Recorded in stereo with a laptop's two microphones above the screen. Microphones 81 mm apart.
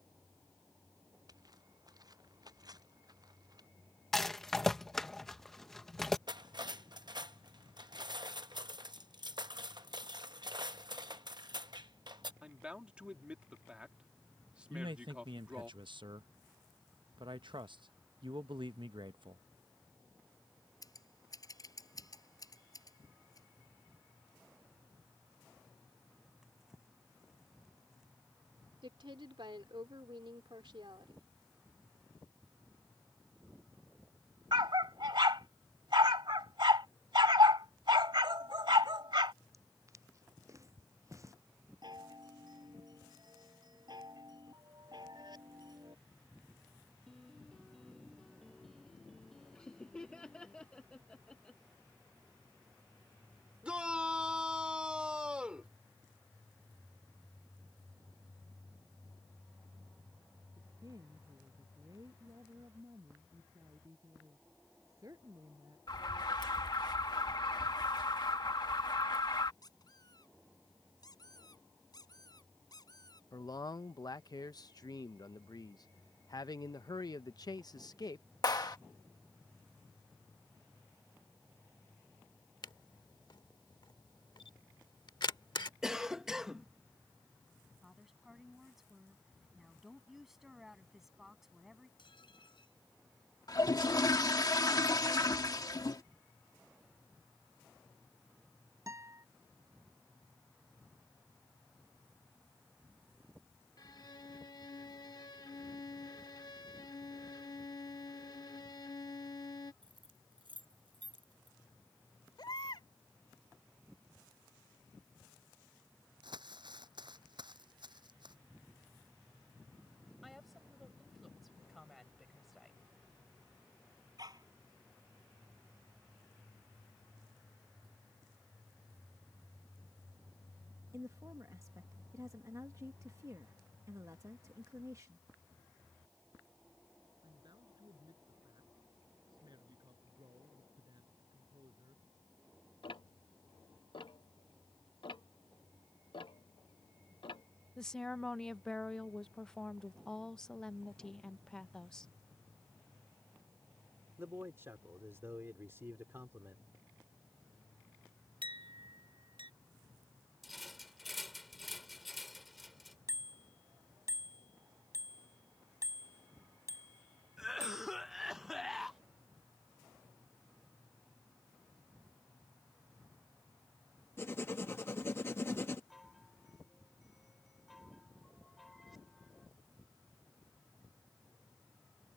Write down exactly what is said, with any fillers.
I'm bound to admit the fact. You may think me impetuous, sir, but I trust you will believe me grateful. Dictated by an overweening partiality. Goal! King was a great lover of money, replied Eagle. Certainly not. Her long black hair streamed on the breeze, having in the hurry of the chase escaped. Father's parting words were, "Now don't you stir out of this box, whatever." In the former aspect, it has an analogy to fear, and the latter to inclination. I'm bound to admit the fact, Smerdikov drawled with pedantic composure. The ceremony of burial was performed with all solemnity and pathos. The boy chuckled as though he had received a compliment.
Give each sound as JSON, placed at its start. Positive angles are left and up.
{"t": 1.3, "sound": "footsteps", "side_deg": -50}
{"t": 4.1, "sound": "a rattle", "side_deg": 5}
{"t": 6.3, "sound": "cutlery clinking", "side_deg": -60}
{"t": 12.4, "sound": "a man speaking", "side_deg": -15}
{"t": 14.7, "sound": "a man speaking", "side_deg": -75}
{"t": 20.8, "sound": "scissors", "side_deg": 45}
{"t": 26.4, "sound": "a drawer", "side_deg": -5}
{"t": 28.8, "sound": "a woman speaking", "side_deg": -75}
{"t": 34.5, "sound": "a dog barking", "side_deg": -70}
{"t": 39.5, "sound": "footsteps", "side_deg": -40}
{"t": 41.8, "sound": "a chime", "side_deg": -55}
{"t": 47.1, "sound": "a piano", "side_deg": 5}
{"t": 49.5, "sound": "laughter", "side_deg": 10}
{"t": 53.6, "sound": "a shout", "side_deg": -10}
{"t": 60.6, "sound": "a woman speaking", "side_deg": -45}
{"t": 65.9, "sound": "an alarm", "side_deg": 60}
{"t": 69.6, "sound": "a squeak", "side_deg": 50}
{"t": 73.3, "sound": "a man speaking", "side_deg": 50}
{"t": 78.4, "sound": "a clap", "side_deg": 50}
{"t": 82.6, "sound": "a camera shutter", "side_deg": 65}
{"t": 85.8, "sound": "a cough", "side_deg": -5}
{"t": 87.8, "sound": "a woman speaking", "side_deg": -5}
{"t": 92.0, "sound": "dishes clattering", "side_deg": 75}
{"t": 93.5, "sound": "a toilet flushing", "side_deg": 50}
{"t": 98.9, "sound": "a guitar", "side_deg": -45}
{"t": 103.8, "sound": "a violin", "side_deg": 50}
{"t": 109.8, "sound": "keys jangling", "side_deg": -75}
{"t": 112.4, "sound": "a baby crying", "side_deg": 65}
{"t": 116.2, "sound": "crumpling", "side_deg": -65}
{"t": 120.2, "sound": "a woman speaking", "side_deg": 0}
{"t": 124.2, "sound": "a dog barking", "side_deg": -50}
{"t": 130.9, "sound": "a woman speaking", "side_deg": -40}
{"t": 137.2, "sound": "a man speaking", "side_deg": -60}
{"t": 142.8, "sound": "ticking", "side_deg": 75}
{"t": 147.8, "sound": "a woman speaking", "side_deg": 10}
{"t": 154.2, "sound": "a man speaking", "side_deg": -30}
{"t": 158.4, "sound": "a clink", "side_deg": -90}
{"t": 160.4, "sound": "a rattle", "side_deg": 0}
{"t": 163.1, "sound": "a bicycle bell", "side_deg": -40}
{"t": 167.4, "sound": "a cough", "side_deg": -5}
{"t": 174.2, "sound": "writing", "side_deg": 30}
{"t": 175.9, "sound": "a chime", "side_deg": 0}